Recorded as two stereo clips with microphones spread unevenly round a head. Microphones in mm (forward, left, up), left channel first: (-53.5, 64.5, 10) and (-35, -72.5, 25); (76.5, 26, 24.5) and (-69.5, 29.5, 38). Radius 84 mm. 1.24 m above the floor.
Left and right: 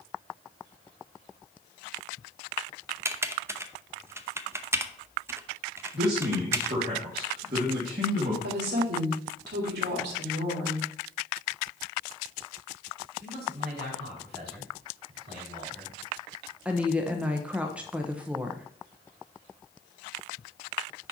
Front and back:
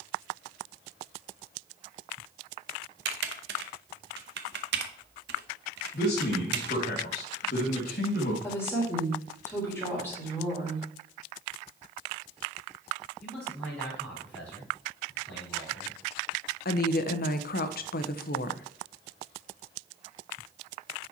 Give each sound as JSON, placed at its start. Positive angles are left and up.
{"t": 3.0, "sound": "typing on a keyboard", "azimuth_deg": -155, "distance_m": 0.8}
{"t": 5.9, "sound": "a man speaking", "azimuth_deg": -40, "distance_m": 2.0}
{"t": 8.4, "sound": "a woman speaking", "azimuth_deg": -80, "distance_m": 3.5}
{"t": 13.2, "sound": "a man speaking", "azimuth_deg": -85, "distance_m": 4.5}
{"t": 16.6, "sound": "a woman speaking", "azimuth_deg": 5, "distance_m": 0.9}